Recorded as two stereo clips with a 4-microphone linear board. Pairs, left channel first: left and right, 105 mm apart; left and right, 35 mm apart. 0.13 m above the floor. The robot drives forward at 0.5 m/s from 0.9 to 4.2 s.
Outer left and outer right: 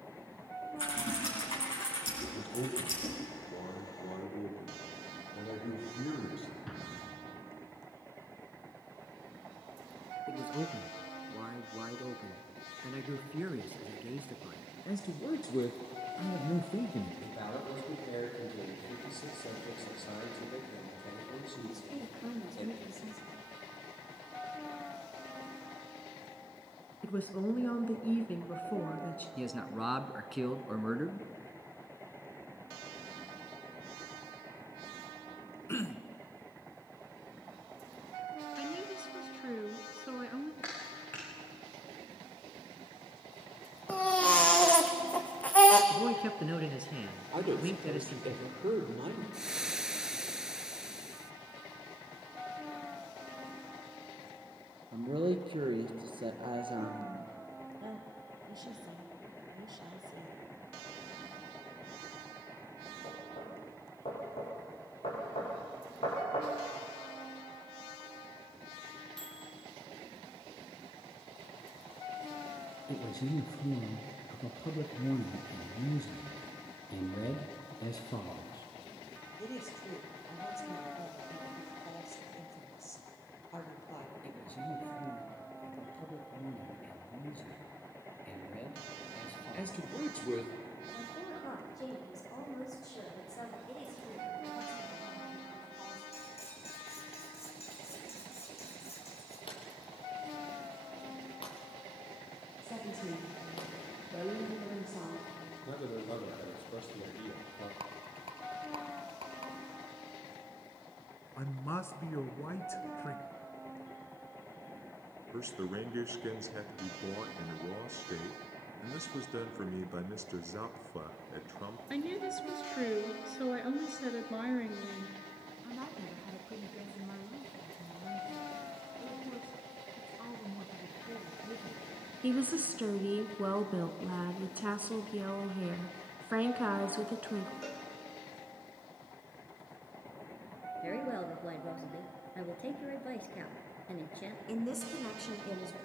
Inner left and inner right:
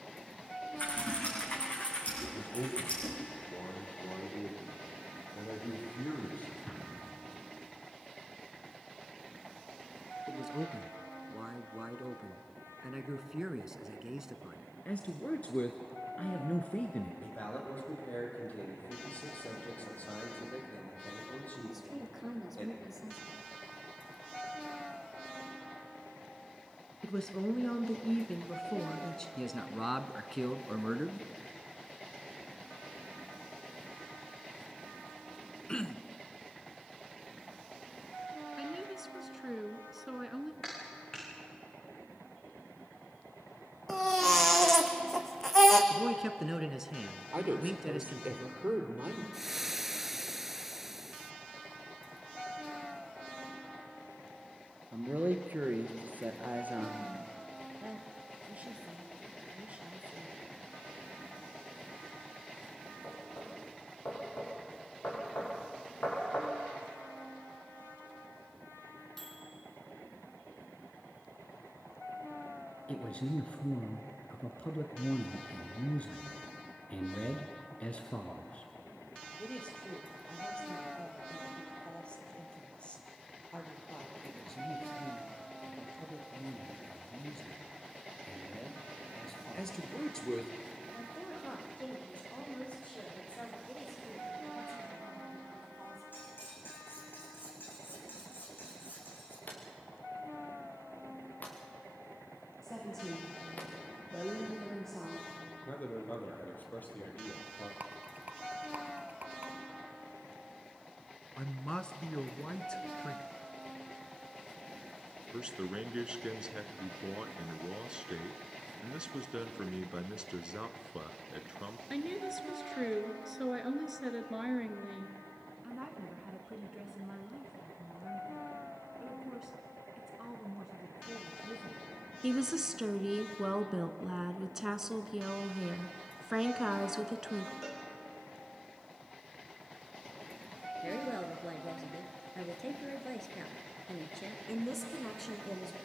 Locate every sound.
0.8 s typing on a keyboard: 60° left (ahead or behind), 9.5 m; by 3.2 s 55° left (ahead or behind), 10.5 m
2.2 s a man speaking: 65° left (ahead or behind), 4 m
6.7 s an explosion: centre (ahead or behind), 1.2 m
10.3 s a man speaking: 15° right (ahead or behind), 1.1 m
14.8 s a man speaking: 45° left (ahead or behind), 1.4 m
17.2 s a man speaking: 55° left (ahead or behind), 5.5 m
21.7 s a woman speaking: 5° right (ahead or behind), 5 m
27.0 s a woman speaking: 15° left (ahead or behind), 1.5 m
29.4 s a man speaking: centre (ahead or behind), 1.1 m
35.7 s throat clearing: 25° left (ahead or behind), 0.7 m
38.6 s a woman speaking: 10° right (ahead or behind), 1.1 m
40.6 s a clap: 20° left (ahead or behind), 8.5 m
43.9 s a baby crying: 15° left (ahead or behind), 2.5 m
45.9 s a man speaking: 10° right (ahead or behind), 1.1 m
47.3 s a woman speaking: 60° right (ahead or behind), 2.5 m
49.3 s frying: 5° right (ahead or behind), 0.5 m
54.9 s a man speaking: 55° right (ahead or behind), 2 m
57.8 s a woman speaking: 40° right (ahead or behind), 3 m
63.0 s knocking: 70° left (ahead or behind), 9.5 m
69.2 s a microwave: 5° left (ahead or behind), 4 m
72.9 s a man speaking: 40° left (ahead or behind), 1.6 m
79.4 s a woman speaking: 30° left (ahead or behind), 4 m
84.2 s a man speaking: 15° left (ahead or behind), 3 m
89.5 s a man speaking: 15° left (ahead or behind), 3 m
90.9 s a woman speaking: 35° left (ahead or behind), 6.5 m
93.7 s a woman speaking: 5° left (ahead or behind), 9.5 m
96.1 s cutlery clinking: 75° left (ahead or behind), 5.5 m
99.5 s a drawer: 60° left (ahead or behind), 4 m
102.6 s a woman speaking: 5° left (ahead or behind), 7 m
105.7 s a man speaking: 60° left (ahead or behind), 3.5 m
107.8 s a rattle: 65° right (ahead or behind), 0.9 m
111.4 s a man speaking: 25° left (ahead or behind), 1.1 m
115.3 s a man speaking: 30° right (ahead or behind), 1.2 m
121.9 s a woman speaking: 5° right (ahead or behind), 1.7 m
125.6 s a woman speaking: 15° right (ahead or behind), 1.7 m
132.2 s a woman speaking: 15° right (ahead or behind), 1.3 m
137.6 s a cowbell: 5° left (ahead or behind), 5 m
140.8 s a woman speaking: 15° left (ahead or behind), 1.9 m
144.5 s a woman speaking: centre (ahead or behind), 1.7 m